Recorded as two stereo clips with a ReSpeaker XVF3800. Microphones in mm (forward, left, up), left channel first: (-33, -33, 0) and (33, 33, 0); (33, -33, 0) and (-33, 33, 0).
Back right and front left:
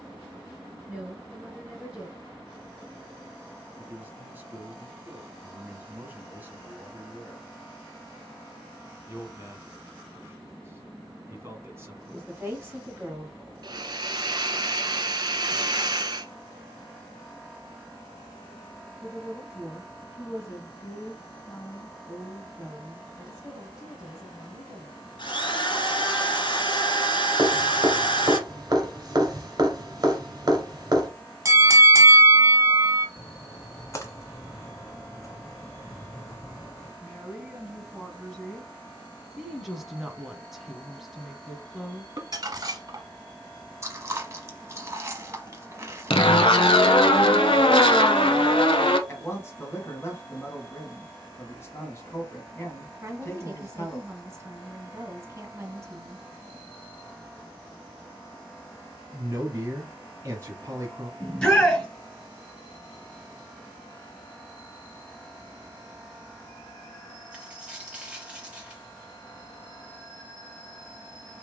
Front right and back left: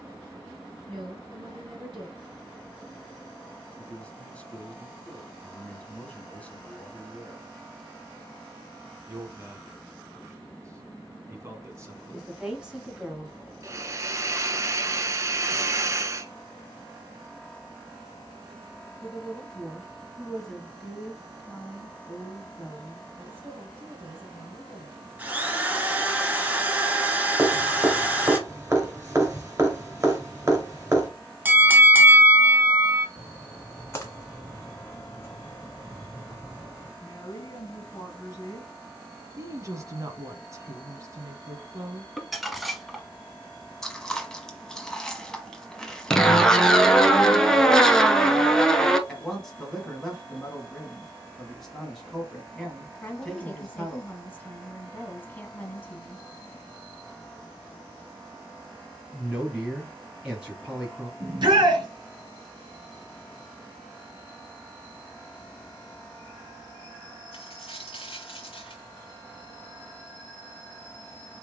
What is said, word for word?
No, my mother never did. Maybe it's not the spill of the floor. It remains motionless in the watery air. The old man looked. He thought that something... It was the face of the girl. For the little dwarf, who was a good, kind, old gnome, also opened his eyes and yawned again. Mary and her partners here. The angels do not want tailors to make their clothes. At once the liquor left the muddled brain of the astonished culprit, and, trying to take his sacred harvest time when bells can't lament even. No, dear, answered Polychrome. Good!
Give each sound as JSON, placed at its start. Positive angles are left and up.
{"t": 0.9, "sound": "a woman speaking", "azimuth_deg": 130, "distance_m": 2.0}
{"t": 3.8, "sound": "a man speaking", "azimuth_deg": 10, "distance_m": 1.3}
{"t": 9.1, "sound": "a man speaking", "azimuth_deg": 95, "distance_m": 1.3}
{"t": 12.1, "sound": "a woman speaking", "azimuth_deg": 65, "distance_m": 1.6}
{"t": 13.6, "sound": "a hiss", "azimuth_deg": 80, "distance_m": 0.6}
{"t": 19.0, "sound": "a woman speaking", "azimuth_deg": -130, "distance_m": 1.4}
{"t": 23.2, "sound": "a woman speaking", "azimuth_deg": 120, "distance_m": 1.6}
{"t": 25.2, "sound": "a drill", "azimuth_deg": -155, "distance_m": 1.5}
{"t": 27.4, "sound": "dripping", "azimuth_deg": 80, "distance_m": 2.0}
{"t": 31.4, "sound": "a bell", "azimuth_deg": 80, "distance_m": 0.6}
{"t": 33.2, "sound": "a splash", "azimuth_deg": -90, "distance_m": 1.2}
{"t": 37.0, "sound": "a woman speaking", "azimuth_deg": -40, "distance_m": 1.4}
{"t": 39.4, "sound": "a woman speaking", "azimuth_deg": 130, "distance_m": 1.1}
{"t": 42.2, "sound": "crumpling", "azimuth_deg": 45, "distance_m": 0.8}
{"t": 43.8, "sound": "chewing", "azimuth_deg": 35, "distance_m": 1.0}
{"t": 46.1, "sound": "a zipper", "azimuth_deg": -130, "distance_m": 0.7}
{"t": 49.1, "sound": "a man speaking", "azimuth_deg": -125, "distance_m": 1.8}
{"t": 53.0, "sound": "a woman speaking", "azimuth_deg": 10, "distance_m": 1.7}
{"t": 59.1, "sound": "a man speaking", "azimuth_deg": 65, "distance_m": 1.3}
{"t": 61.2, "sound": "a shout", "azimuth_deg": 150, "distance_m": 3.0}
{"t": 67.3, "sound": "a dropped coin", "azimuth_deg": -35, "distance_m": 0.9}